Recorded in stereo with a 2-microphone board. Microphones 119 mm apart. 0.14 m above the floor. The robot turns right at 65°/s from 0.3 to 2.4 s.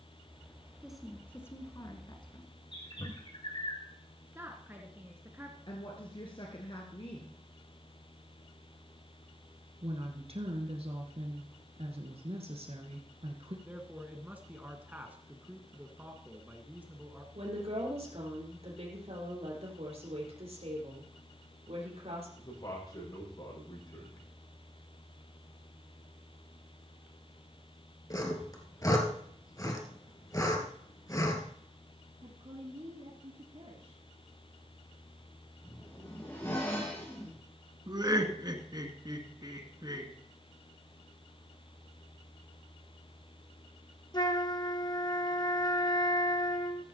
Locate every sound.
0.8 s a woman speaking: 10° right, 1.7 m; by 2.5 s 95° left, 1.7 m
2.7 s a bird: 40° left (ahead or behind), 3.5 m
4.3 s a woman speaking: 20° right (ahead or behind), 1.5 m
5.7 s a woman speaking: 45° left (ahead or behind), 1.8 m
9.8 s a woman speaking: 55° right (ahead or behind), 2.0 m
13.7 s a man speaking: 15° right (ahead or behind), 1.6 m
17.4 s a woman speaking: 55° right (ahead or behind), 4.5 m
22.4 s a man speaking: 40° left (ahead or behind), 6 m
28.1 s sawing: 30° left (ahead or behind), 2 m
32.2 s a woman speaking: 50° right (ahead or behind), 2.5 m
35.6 s a zipper: 20° left (ahead or behind), 5 m
37.9 s laughter: 35° right (ahead or behind), 1.9 m
44.1 s a flute: 35° left (ahead or behind), 0.8 m